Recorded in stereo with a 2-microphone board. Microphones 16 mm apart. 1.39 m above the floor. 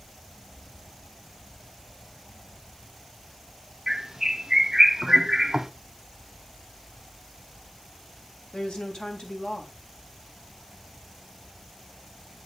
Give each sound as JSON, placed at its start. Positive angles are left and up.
{"t": 3.9, "sound": "a bird", "side_deg": -20, "distance_m": 0.6}
{"t": 8.5, "sound": "a woman speaking", "side_deg": 80, "distance_m": 2.0}